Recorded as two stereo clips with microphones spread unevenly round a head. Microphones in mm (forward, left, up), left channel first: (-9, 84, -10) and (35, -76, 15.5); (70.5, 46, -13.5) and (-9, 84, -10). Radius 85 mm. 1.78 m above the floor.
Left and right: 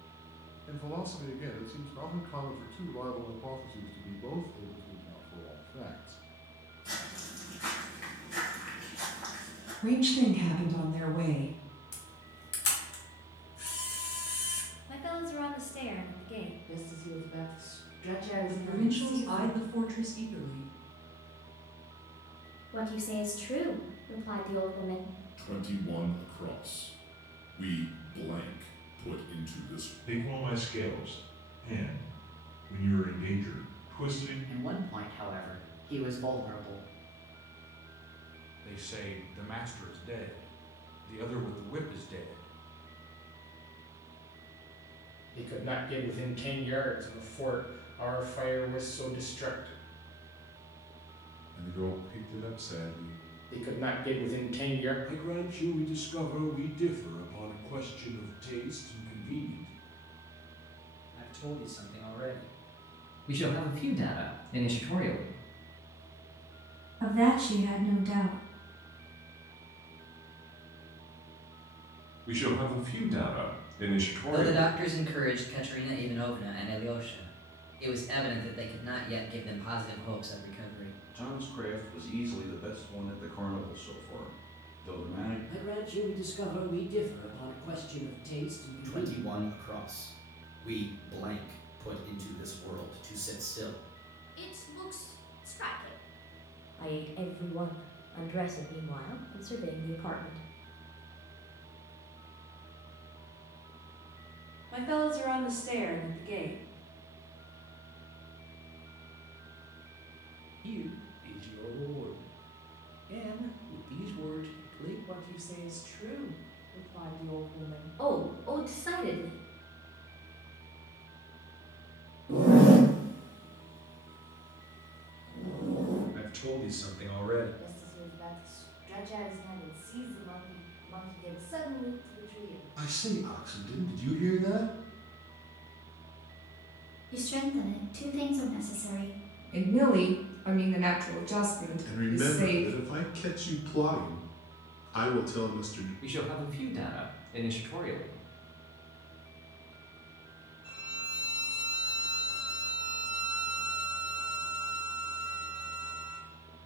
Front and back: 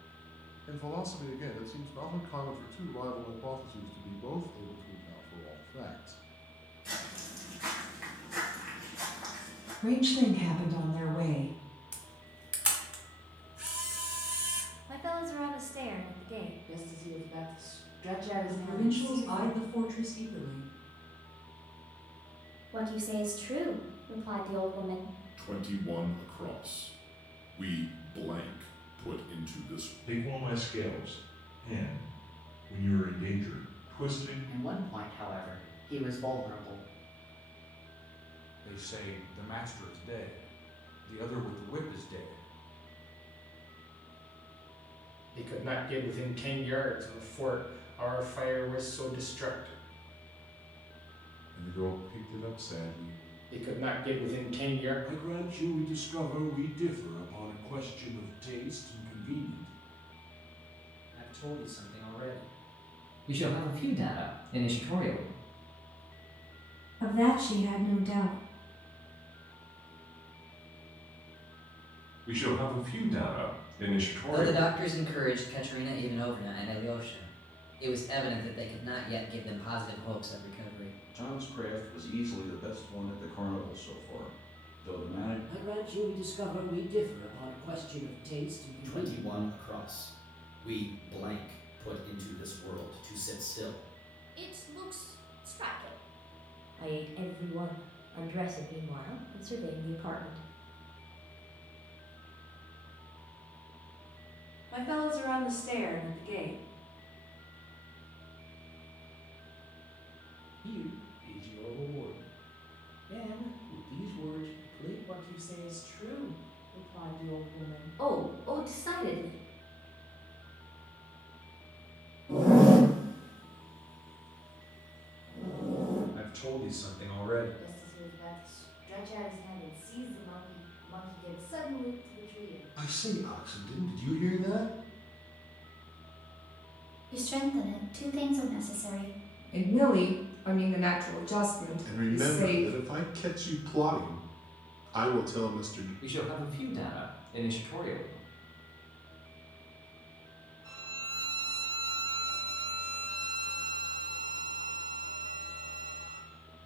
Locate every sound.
0.7 s a man speaking: 20° left, 0.5 m
6.8 s footsteps: 50° left, 1.9 m; by 9.7 s 110° right, 1.9 m
9.8 s a woman speaking: 115° right, 1.4 m
11.9 s a camera shutter: 75° left, 0.9 m
14.9 s a woman speaking: 135° left, 0.6 m
16.7 s a woman speaking: 120° left, 0.8 m
18.5 s a woman speaking: 45° right, 0.9 m
22.7 s a woman speaking: 150° left, 0.7 m
25.4 s a man speaking: 85° left, 0.9 m
30.1 s a man speaking: 5° right, 1.3 m
34.5 s a man speaking: 115° right, 0.9 m
38.6 s a man speaking: 5° left, 0.7 m
45.4 s a man speaking: 75° left, 1.3 m
51.5 s a man speaking: 25° right, 1.1 m
53.5 s a man speaking: straight behind, 0.7 m
55.0 s a man speaking: 80° left, 1.2 m
61.1 s a man speaking: 20° right, 1.4 m
63.3 s a man speaking: 155° left, 1.3 m
67.0 s a woman speaking: 15° right, 1.4 m
72.3 s a man speaking: 130° right, 0.8 m
74.3 s a man speaking: 10° left, 1.0 m
81.1 s a man speaking: 25° left, 1.1 m
85.5 s a man speaking: 170° left, 1.2 m
88.8 s a man speaking: 10° right, 1.1 m
94.4 s a woman speaking: 130° left, 0.6 m
96.8 s a woman speaking: straight behind, 0.5 m
104.7 s a woman speaking: 25° right, 1.1 m
110.6 s a man speaking: 75° right, 0.6 m
115.1 s a woman speaking: 25° right, 1.2 m
118.0 s a woman speaking: 15° left, 0.9 m
122.3 s a zipper: 115° right, 1.6 m
126.1 s a man speaking: 95° right, 1.0 m
127.6 s a woman speaking: 5° right, 1.1 m
132.8 s a man speaking: 10° right, 1.4 m
137.1 s a woman speaking: 70° left, 1.4 m
139.5 s a woman speaking: 25° right, 1.2 m
141.8 s a man speaking: 115° left, 1.0 m
146.0 s a man speaking: 10° left, 0.8 m
150.6 s a violin: 65° right, 1.5 m